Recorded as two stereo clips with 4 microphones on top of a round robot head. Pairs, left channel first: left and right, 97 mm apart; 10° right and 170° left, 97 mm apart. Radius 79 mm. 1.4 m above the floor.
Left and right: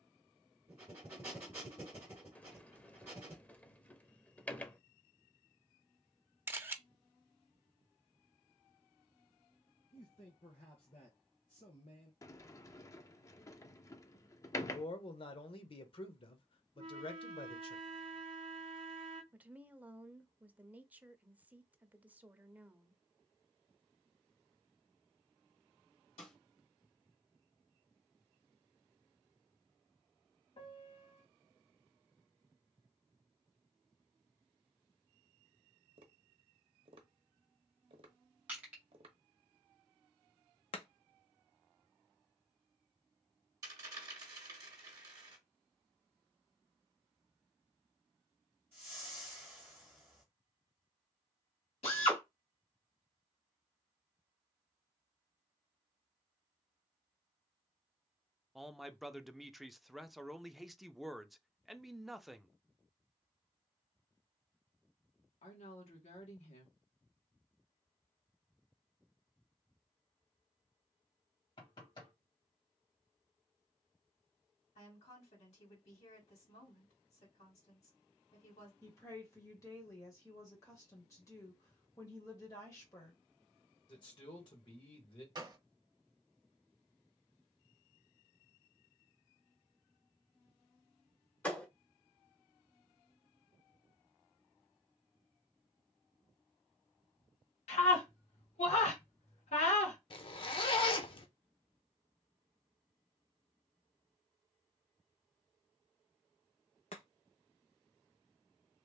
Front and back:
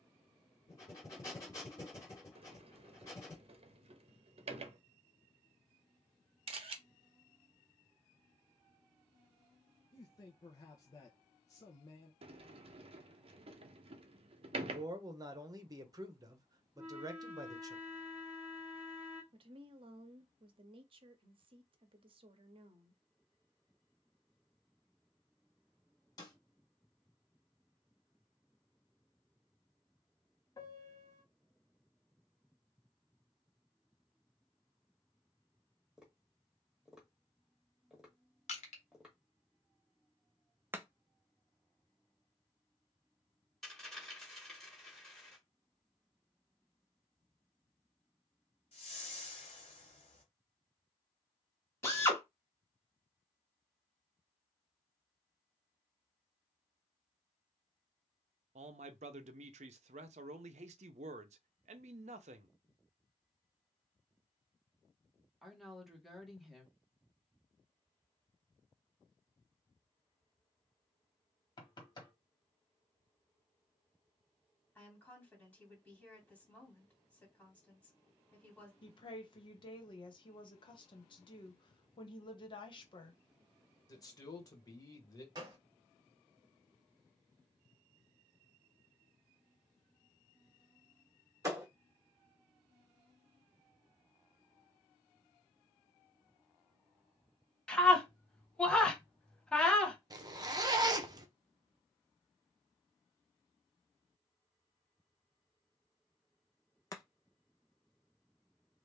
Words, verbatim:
You think perhaps that some man... The war will not only be approved of, but directed by the church. For to me alone was the nature and seat of the disorder known. All my brother Dimitri's threats are only hasty words, and mean nothing. Our knowledge regarding him I am confident he would be here at this moment, said Constance, if he was... He prayed for you daily, as he was accustomed to do when he lived at Eichberg. Is it still to be that... Ah! Wah! Ah!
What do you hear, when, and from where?
0.7 s breathing: 35° right, 1.2 m
2.4 s a sliding door: 165° left, 0.7 m
6.5 s a camera shutter: 160° right, 0.7 m
9.9 s a man speaking: 45° left, 0.6 m
12.2 s a sliding door: 145° left, 0.5 m
14.6 s a man speaking: 120° left, 1.0 m
16.8 s a flute: 105° right, 0.5 m
19.3 s a woman speaking: 165° right, 0.7 m
26.2 s a snare drum: 45° left, 1.7 m
30.6 s a piano: 40° left, 1.0 m
36.0 s tapping: 105° right, 0.8 m
38.5 s crushing: 10° right, 1.1 m
40.7 s chopping: 105° left, 0.6 m
43.6 s a dropped coin: 95° right, 1.0 m
48.7 s a whoosh: 15° right, 1.6 m
51.8 s a drill: 55° left, 1.5 m
58.5 s a man speaking: straight behind, 0.5 m
65.4 s a woman speaking: 85° left, 1.4 m
71.6 s knocking: 35° left, 1.5 m
74.8 s a woman speaking: 60° left, 2 m
78.8 s a woman speaking: 25° left, 1.3 m
83.9 s a man speaking: 45° left, 1.5 m
85.3 s a gunshot: 135° right, 1.0 m
91.4 s a thud: 150° left, 1.1 m
97.7 s a scream: 75° left, 1.3 m
100.1 s a zipper: 120° left, 0.8 m
106.9 s chopping: 40° left, 0.7 m